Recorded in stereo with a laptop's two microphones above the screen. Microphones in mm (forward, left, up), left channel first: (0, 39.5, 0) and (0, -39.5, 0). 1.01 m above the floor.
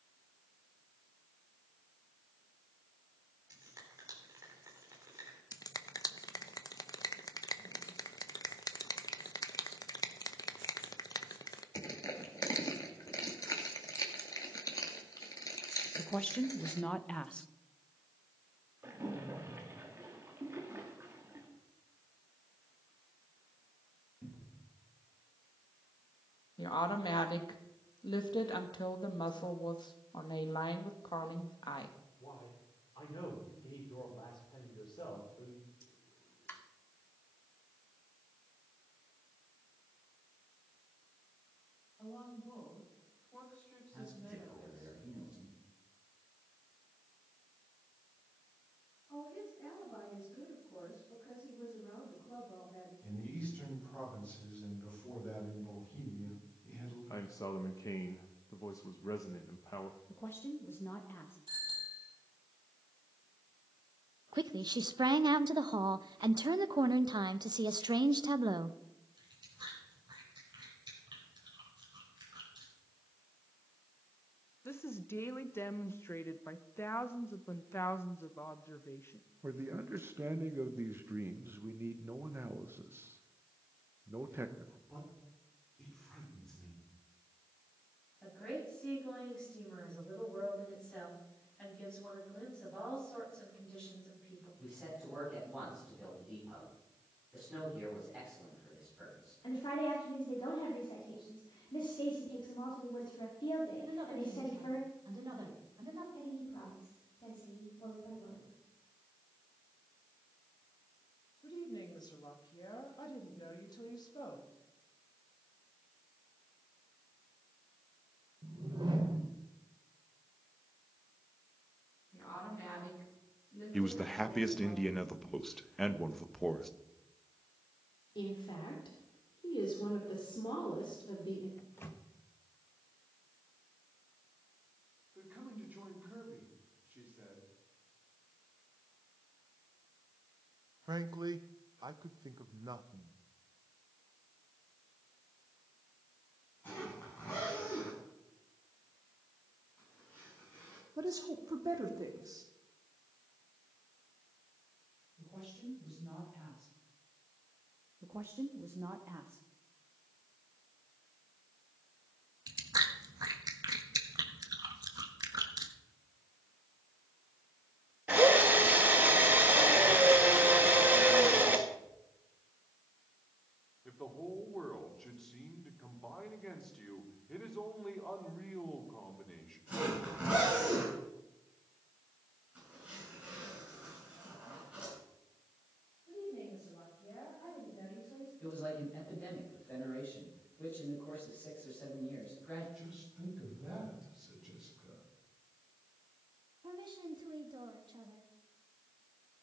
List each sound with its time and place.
3.5 s a finger snap: 40° right (ahead or behind), 3.5 m
5.5 s a finger snap: 55° left (ahead or behind), 0.8 m
11.8 s crushing: 50° left (ahead or behind), 2 m
16.0 s a woman speaking: 15° left (ahead or behind), 0.6 m
18.8 s a splash: 35° right (ahead or behind), 2 m
24.2 s a cupboard door: 10° right (ahead or behind), 1.8 m
26.6 s a woman speaking: 70° left (ahead or behind), 1.4 m
32.2 s a man speaking: 75° left (ahead or behind), 3.5 m
35.8 s a pop: 25° left (ahead or behind), 1.9 m
42.0 s a woman speaking: 15° left (ahead or behind), 7.5 m
43.9 s a man speaking: 15° right (ahead or behind), 8 m
49.1 s a woman speaking: 45° left (ahead or behind), 9.5 m
53.0 s a man speaking: 20° left (ahead or behind), 6.5 m
57.1 s a man speaking: 45° left (ahead or behind), 1.0 m
60.1 s a woman speaking: 30° left (ahead or behind), 1.6 m
61.5 s a bicycle bell: 85° right, 5.5 m
64.3 s a woman speaking: 60° right (ahead or behind), 0.6 m
69.2 s chewing: 70° right (ahead or behind), 4.5 m
74.7 s a woman speaking: 30° left (ahead or behind), 1.0 m
79.4 s a man speaking: 30° right (ahead or behind), 0.9 m
84.9 s a man speaking: 5° left (ahead or behind), 3.5 m
88.2 s a woman speaking: 10° left (ahead or behind), 8 m
94.6 s a man speaking: 10° right (ahead or behind), 9 m
99.4 s a woman speaking: 75° left (ahead or behind), 3 m
103.8 s a woman speaking: 60° right (ahead or behind), 4.5 m
106.1 s a woman speaking: 60° left (ahead or behind), 6 m
111.4 s a woman speaking: 60° left (ahead or behind), 2.0 m
118.4 s a whoosh: 80° right, 2.5 m
122.1 s a woman speaking: 35° left (ahead or behind), 8.5 m
123.7 s a man speaking: 5° left (ahead or behind), 0.7 m
128.2 s a woman speaking: 80° left, 2.5 m
131.6 s a microwave: 30° left (ahead or behind), 0.9 m
135.2 s a man speaking: 20° right (ahead or behind), 2.5 m
140.9 s a man speaking: 60° right (ahead or behind), 0.7 m
146.6 s a zipper: 25° left (ahead or behind), 8 m
151.0 s a woman speaking: 50° right (ahead or behind), 1.7 m
155.2 s a woman speaking: 5° right (ahead or behind), 6.5 m
158.0 s a woman speaking: 35° right (ahead or behind), 1.2 m
162.5 s chewing: 55° right (ahead or behind), 1.4 m
168.1 s a drill: 25° right (ahead or behind), 1.7 m
173.8 s a man speaking: 5° left (ahead or behind), 3 m
179.7 s a zipper: 15° right (ahead or behind), 8 m
186.1 s a woman speaking: 60° left (ahead or behind), 5.5 m
188.4 s a man speaking: 25° left (ahead or behind), 7 m
192.8 s a man speaking: 5° right (ahead or behind), 7.5 m
196.6 s a woman speaking: 70° right (ahead or behind), 1.8 m